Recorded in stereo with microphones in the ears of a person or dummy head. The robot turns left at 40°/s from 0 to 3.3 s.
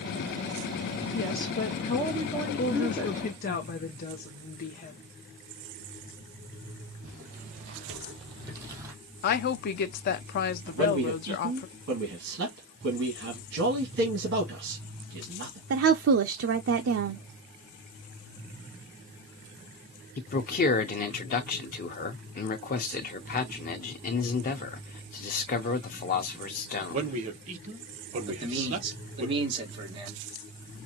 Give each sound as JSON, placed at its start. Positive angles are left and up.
{"t": 1.1, "sound": "a woman speaking", "azimuth_deg": 65, "distance_m": 1.4}
{"t": 2.6, "sound": "a woman speaking", "side_deg": 75, "distance_m": 0.9}
{"t": 7.0, "sound": "footsteps", "side_deg": -45, "distance_m": 3.5}
{"t": 9.2, "sound": "a woman speaking", "side_deg": 55, "distance_m": 0.6}
{"t": 10.7, "sound": "a man speaking", "side_deg": -65, "distance_m": 2.0}
{"t": 15.7, "sound": "a woman speaking", "side_deg": -70, "distance_m": 0.5}
{"t": 20.2, "sound": "a man speaking", "side_deg": 45, "distance_m": 0.9}
{"t": 26.8, "sound": "a man speaking", "side_deg": -40, "distance_m": 1.3}
{"t": 28.3, "sound": "a man speaking", "side_deg": -30, "distance_m": 2.0}